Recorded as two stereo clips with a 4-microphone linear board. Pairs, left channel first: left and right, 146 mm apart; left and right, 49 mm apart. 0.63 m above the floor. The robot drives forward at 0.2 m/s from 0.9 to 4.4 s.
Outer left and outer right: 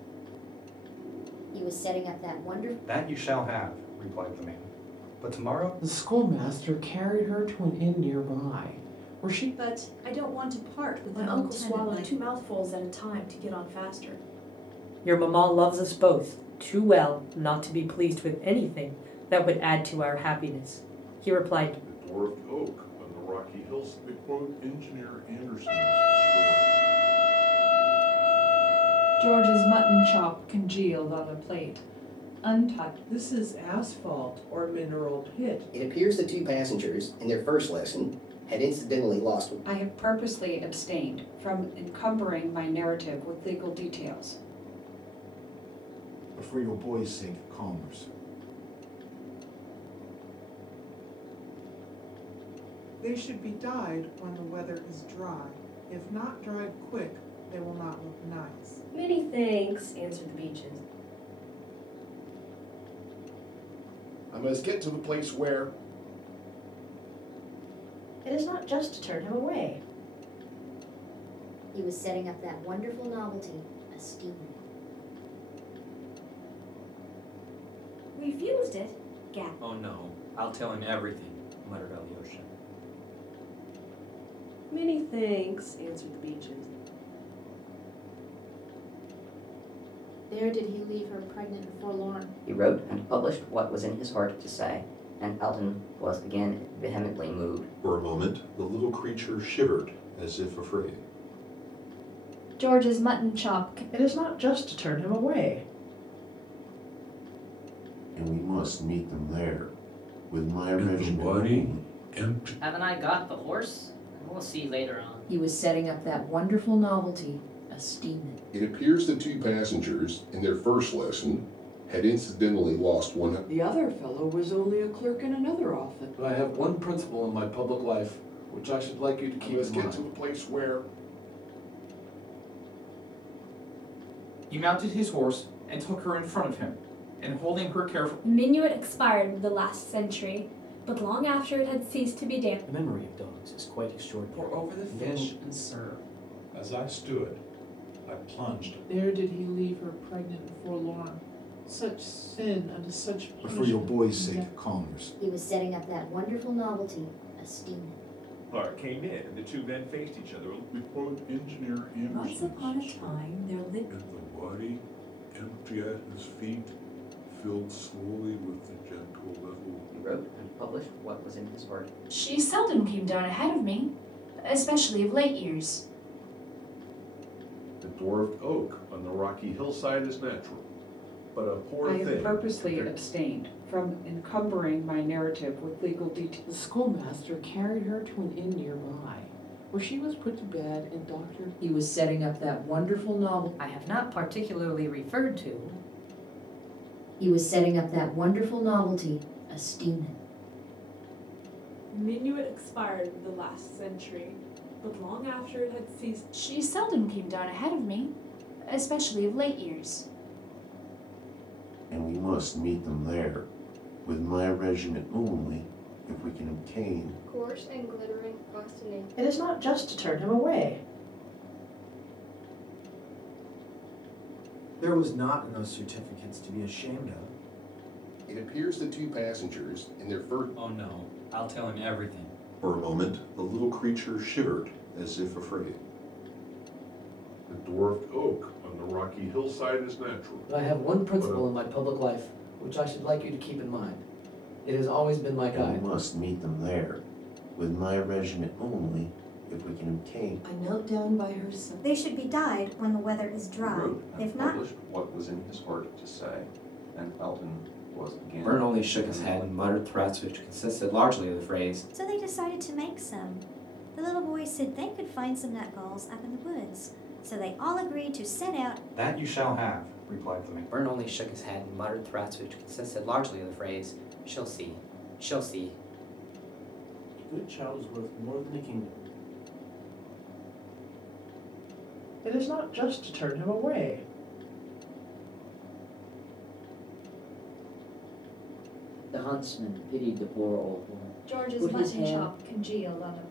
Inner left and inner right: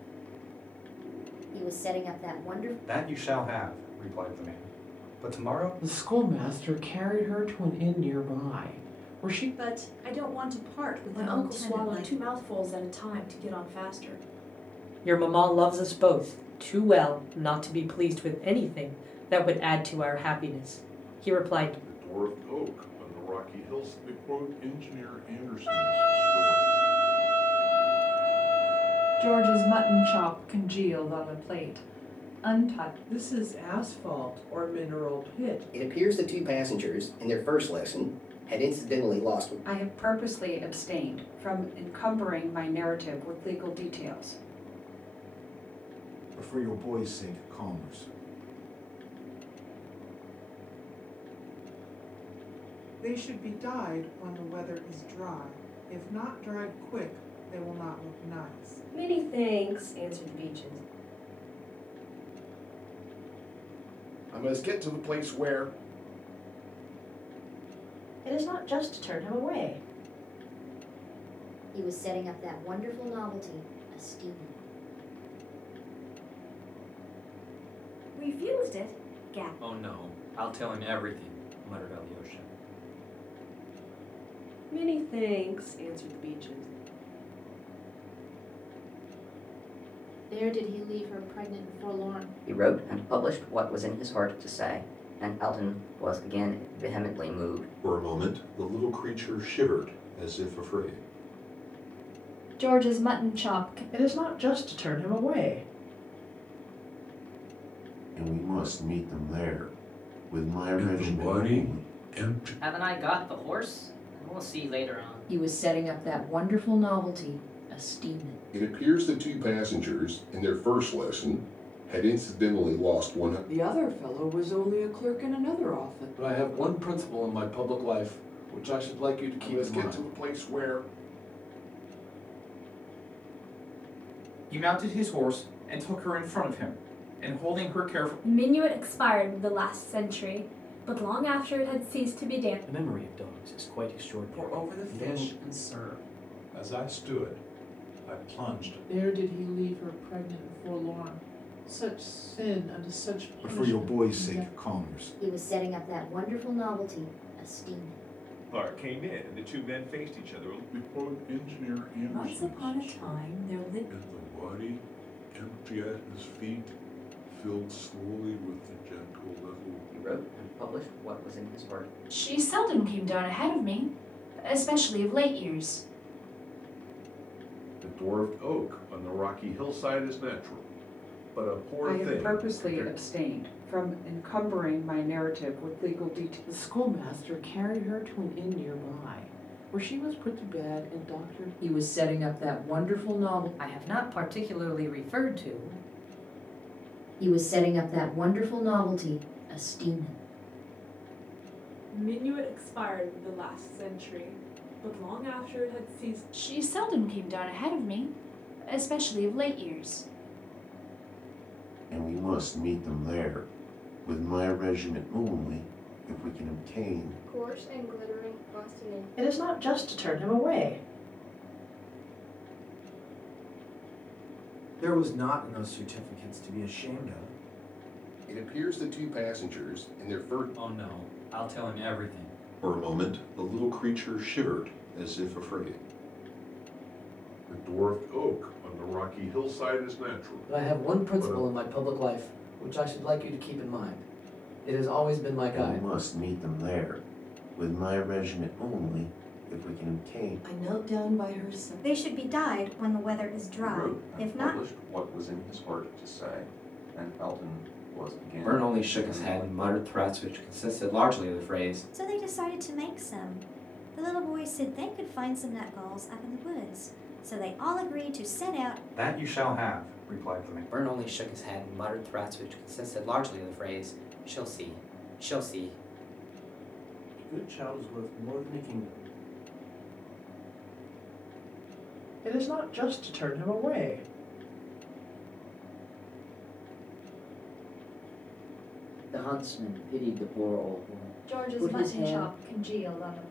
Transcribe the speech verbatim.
He was setting up that wonderful... That you shall have, replied the man. But tomorrow... The schoolmaster carried her to an inn nearby, where she... But I don't want to part with my uncle swallowed like... two mouthfuls at a time to get on faster. Your mamma loves us both too well not to be pleased with anything that would add to our happiness. He replied, The dwarfed oak on the rocky hills. They quote Engineer Anderson's story. George's mutton chop congealed on the plate, untouched. This is asphalt or mineral pit. It appears the two passengers, in their first lesson, had incidentally lost one. I have purposely abstained from encumbering my narrative with legal details. But for your boy's sake, calm yourself. They should be dyed when the weather is dry. If not dried quick, they will not look nice. Many thanks, answered the Beeches. I must get to the place where... It is not just to turn him away. He was setting up that wonderful novelty, a student. Refused it? Gap. Oh no, I'll tell him everything, muttered Alyosha. Many thanks, answered the Beeches. There did he leave her pregnant and forlorn. He wrote and published what was in his heart to say, and Elton was again vehemently moved. For a moment, the little creature shivered, as if afraid. George's mutton chop. It is not just to turn him away. And we must meet them there, with my regiment. Empty. Haven't I got the horse? We'll see later on. He was setting up that wonderful novelty, a steaming. It appears the two passengers, in their first lesson, had incidentally lost one. The other fellow was only a clerk in another office. But I have one principle in my public life, which I should like you to keep in mind. Let's get to a place where... He mounted his horse and took her in front of him, and holding her carefully... The minuet expired in the last century, but long after it had ceased to be danced. The memory of dogs is quite extraordinary. Pour over the fish and serve. As I stood, I plunged. There did he leave her pregnant and forlorn. Such sin and such punishment. But for your boy's sake, calm yourself. He was setting up that wonderful novelty, a steaming. Clark came in, and the two men faced each other. We quote Engineer Anderson. Once upon a time, there lived... And the body, empty at his feet, filled slowly with the gentle level. He wrote and published what was in his heart. She seldom came down ahead of me, especially of late years. The dwarfed oak on the rocky hillside is natural, but a poor I thing... I have purposely abstained from encumbering my narrative with legal details. The schoolmaster carried her to an inn nearby, where she was put to bed and Doctor... He was setting up that wonderful novel I have not particularly referred to. He was setting up that wonderful novelty, a steaming. Minuet expired in the last century, but long after it had ceased. She seldom came down ahead of me, especially of late years. And we must meet them there, with my regiment only, if we can obtain. Coarse and glittering Boston. It is not just to turn him away. There was not enough certificates to be ashamed of. It appears the two passengers, in their first... Oh no, I'll tell him everything. For a moment, the little creature shivered, as if afraid. The dwarfed oak on the rocky hillside is natural. But I have one principle in my public life, which I should like you to keep in mind. It has always been my guide. We must meet them there, with my regiment only, if we can obtain. I knelt down by her side. They should be dyed when the weather is dry. He wrote and if published not... what was in his heart to say, and Elton was again... Byrne only shook his head and muttered threats which consisted largely of the phrase. So they decided to make some. The little boy said they could find some nutgalls up in the woods. So they all agreed to set out. That you shall have, replied the man. Byrne only shook his head and muttered threats which consisted largely of the phrase, she'll see, she'll see. A good child is worth more than a kingdom. It is not just to turn him away. The huntsman pitied the poor old woman. George's mutton chop congealed on the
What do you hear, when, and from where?
1.5 s a woman speaking: 35° left (ahead or behind), 0.8 m; by 2.8 s 30° left (ahead or behind), 0.9 m
2.9 s a man speaking: 5° left (ahead or behind), 1.0 m
5.8 s a woman speaking: 25° right (ahead or behind), 0.7 m
9.6 s a woman speaking: 25° right (ahead or behind), 1.0 m
11.2 s a woman speaking: 5° right (ahead or behind), 0.9 m
15.1 s a woman speaking: 10° left (ahead or behind), 0.6 m
21.9 s a man speaking: 20° left (ahead or behind), 1.1 m
24.1 s a man speaking: 20° right (ahead or behind), 0.8 m
25.7 s a trumpet: 60° left (ahead or behind), 0.6 m
29.2 s a woman speaking: 45° left (ahead or behind), 0.8 m
33.1 s a woman speaking: 30° left (ahead or behind), 1.3 m
35.7 s a man speaking: 30° left (ahead or behind), 1.1 m
39.6 s a woman speaking: 40° left (ahead or behind), 1.1 m
46.4 s a man speaking: 5° left (ahead or behind), 1.8 m
53.0 s a woman speaking: 40° left (ahead or behind), 1.7 m
58.9 s a woman speaking: 55° left (ahead or behind), 1.5 m
64.3 s a man speaking: 35° right (ahead or behind), 0.7 m
68.2 s a woman speaking: 55° left (ahead or behind), 1.9 m
71.7 s a woman speaking: 20° right (ahead or behind), 1.2 m
78.2 s a woman speaking: 40° left (ahead or behind), 0.7 m
79.6 s a man speaking: 20° right (ahead or behind), 0.7 m
84.7 s a woman speaking: 20° left (ahead or behind), 0.5 m
90.3 s a woman speaking: 20° left (ahead or behind), 0.7 m
92.5 s a man speaking: 20° left (ahead or behind), 1.7 m
97.8 s a man speaking: 15° left (ahead or behind), 1.8 m
102.6 s a woman speaking: 5° left (ahead or behind), 0.7 m
103.9 s a woman speaking: 5° right (ahead or behind), 0.6 m
108.2 s a man speaking: 35° right (ahead or behind), 1.3 m
110.8 s a man speaking: 10° right (ahead or behind), 0.7 m
112.6 s a man speaking: 10° right (ahead or behind), 1.5 m
115.3 s a woman speaking: 15° left (ahead or behind), 1.2 m
118.5 s a man speaking: 20° right (ahead or behind), 1.4 m
123.5 s a woman speaking: 5° left (ahead or behind), 0.9 m
126.2 s a man speaking: 15° left (ahead or behind), 1.3 m
129.4 s a man speaking: 40° left (ahead or behind), 1.4 m
134.5 s a man speaking: 10° left (ahead or behind), 2 m
138.2 s a woman speaking: 50° left (ahead or behind), 1.5 m
142.7 s a man speaking: 25° left (ahead or behind), 0.7 m
144.3 s a woman speaking: 55° left (ahead or behind), 2 m
146.5 s a man speaking: 60° left (ahead or behind), 1.9 m
148.9 s a woman speaking: 20° left (ahead or behind), 1.9 m
153.4 s a man speaking: 30° left (ahead or behind), 0.6 m
155.2 s a woman speaking: 40° left (ahead or behind), 1.1 m
158.5 s a man speaking: 15° right (ahead or behind), 1.7 m
160.7 s a man speaking: 25° right (ahead or behind), 0.5 m
162.1 s a woman speaking: 60° left (ahead or behind), 1.3 m
163.9 s a man speaking: 15° left (ahead or behind), 0.6 m
169.9 s a man speaking: 25° right (ahead or behind), 0.6 m
172.1 s a woman speaking: 15° left (ahead or behind), 2 m
177.8 s a man speaking: 25° right (ahead or behind), 1.0 m
181.8 s a woman speaking: 30° left (ahead or behind), 0.9 m
186.5 s a woman speaking: 35° left (ahead or behind), 0.6 m
191.6 s a woman speaking: 45° left (ahead or behind), 1.4 m
193.6 s a man speaking: centre (ahead or behind), 0.8 m
197.2 s a woman speaking: 20° left (ahead or behind), 1.5 m
201.9 s a woman speaking: 25° right (ahead or behind), 1.0 m
206.3 s a woman speaking: 20° left (ahead or behind), 0.5 m
211.9 s a man speaking: 15° left (ahead or behind), 1.1 m
217.3 s a woman speaking: 30° left (ahead or behind), 1.2 m
219.2 s a woman speaking: 20° left (ahead or behind), 1.0 m
224.8 s a man speaking: 10° left (ahead or behind), 1.8 m
228.3 s a man speaking: 25° left (ahead or behind), 0.8 m
230.6 s a man speaking: 30° left (ahead or behind), 2 m
232.6 s a man speaking: 25° right (ahead or behind), 0.7 m
237.5 s a man speaking: 5° left (ahead or behind), 1.3 m
240.5 s a man speaking: 50° left (ahead or behind), 1.3 m
245.5 s a man speaking: 35° left (ahead or behind), 1.5 m
250.4 s a woman speaking: 25° left (ahead or behind), 1.9 m
251.8 s a woman speaking: 20° left (ahead or behind), 0.8 m
253.6 s a man speaking: 45° left (ahead or behind), 1.8 m
258.4 s a man speaking: 20° right (ahead or behind), 1.6 m
261.9 s a woman speaking: centre (ahead or behind), 0.5 m
268.9 s a man speaking: 45° left (ahead or behind), 1.5 m
270.7 s a man speaking: 5° left (ahead or behind), 0.7 m
277.2 s a man speaking: 35° left (ahead or behind), 1.1 m
282.2 s a woman speaking: 15° left (ahead or behind), 1.5 m
289.1 s a man speaking: 35° left (ahead or behind), 0.6 m
291.3 s a woman speaking: 45° left (ahead or behind), 1.6 m